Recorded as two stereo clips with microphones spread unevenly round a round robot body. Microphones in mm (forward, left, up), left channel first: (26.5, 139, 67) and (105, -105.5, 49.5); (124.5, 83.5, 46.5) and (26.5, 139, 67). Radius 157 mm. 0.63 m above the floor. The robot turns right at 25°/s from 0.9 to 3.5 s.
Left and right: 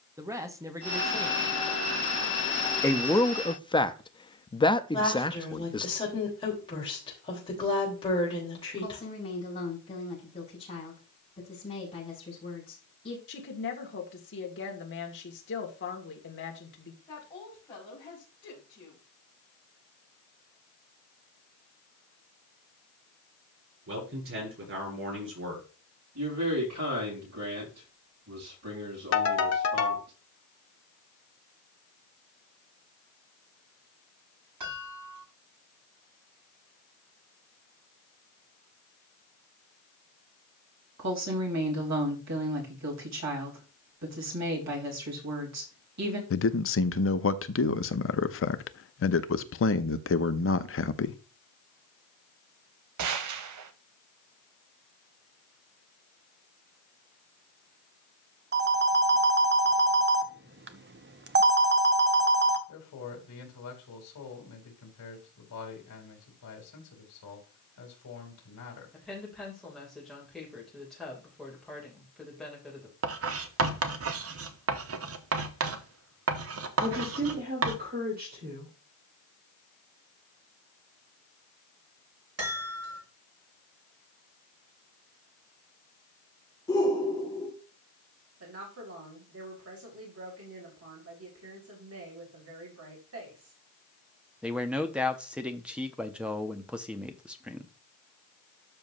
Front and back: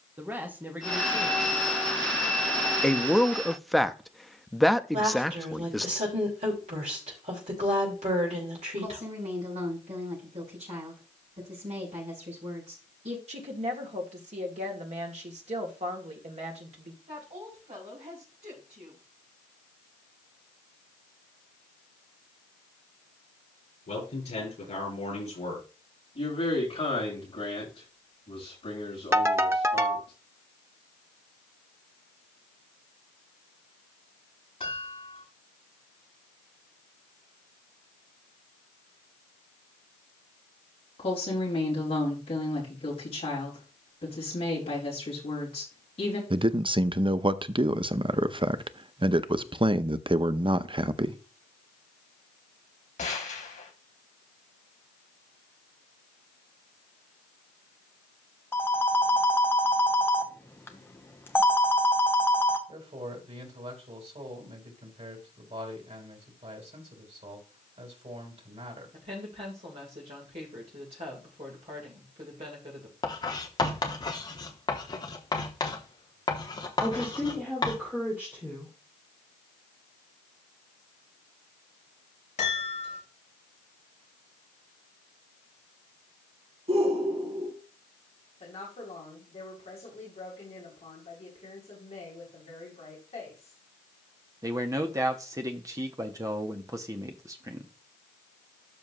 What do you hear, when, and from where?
0.2 s a man speaking: 130° right, 1.0 m; by 1.4 s 120° right, 1.0 m
2.8 s a man speaking: 25° left, 0.8 m; by 5.9 s 45° left, 0.8 m
4.9 s a woman speaking: straight behind, 3.5 m
8.8 s a woman speaking: straight behind, 5.5 m
13.3 s a woman speaking: 155° left, 2 m
17.1 s a woman speaking: straight behind, 4.5 m
23.9 s a man speaking: 40° right, 6.5 m
26.1 s a man speaking: 70° right, 7.5 m
29.1 s a ringtone: 80° left, 1.0 m
34.6 s a chime: 75° right, 7.5 m
41.0 s a woman speaking: 70° right, 4 m
46.3 s a man speaking: 110° left, 0.7 m
53.0 s a gunshot: 65° right, 0.7 m
58.5 s a phone ringing: 85° right, 0.8 m
62.7 s a man speaking: 130° left, 3.5 m
68.9 s a woman speaking: 160° right, 3 m
73.0 s writing: 70° right, 0.9 m
76.8 s a woman speaking: 125° right, 3 m
82.4 s a chime: 50° right, 6.5 m
86.7 s a shout: 175° right, 1.7 m
88.4 s a woman speaking: 50° right, 3 m
94.4 s a man speaking: 150° right, 0.8 m